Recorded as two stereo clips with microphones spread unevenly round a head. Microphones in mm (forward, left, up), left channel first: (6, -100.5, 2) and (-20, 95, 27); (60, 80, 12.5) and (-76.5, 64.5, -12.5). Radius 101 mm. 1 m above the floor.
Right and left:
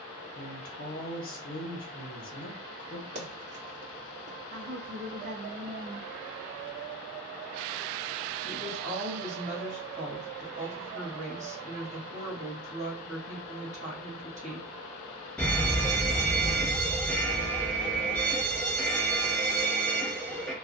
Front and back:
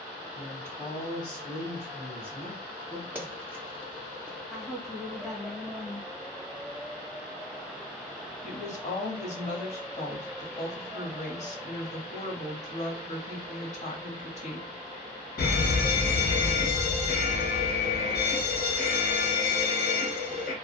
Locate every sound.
0.3 s a woman speaking: 85° right, 0.9 m
3.1 s a splash: 125° left, 1.2 m
4.5 s a woman speaking: 100° left, 1.2 m
8.4 s a woman speaking: 40° left, 1.4 m
15.4 s an alarm: straight ahead, 0.9 m